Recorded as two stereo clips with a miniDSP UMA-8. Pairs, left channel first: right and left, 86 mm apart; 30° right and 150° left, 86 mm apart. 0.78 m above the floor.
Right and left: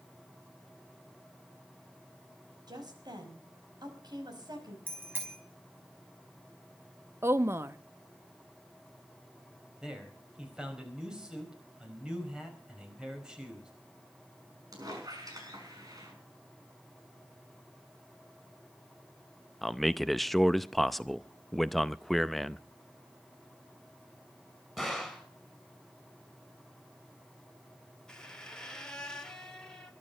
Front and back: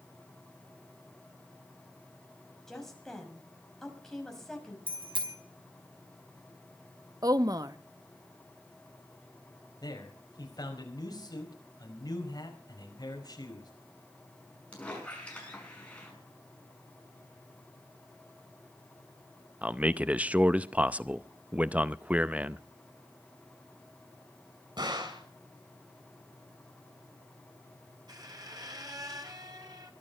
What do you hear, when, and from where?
2.7 s a woman speaking: 55° left, 5.5 m
4.9 s a bicycle bell: 155° left, 4 m
7.2 s a woman speaking: 135° left, 0.9 m
9.8 s a man speaking: 10° left, 5 m
14.7 s a squeak: 45° left, 6 m
19.6 s a man speaking: straight behind, 0.5 m
24.8 s a gunshot: straight behind, 8.5 m
28.1 s a squeak: 170° right, 2 m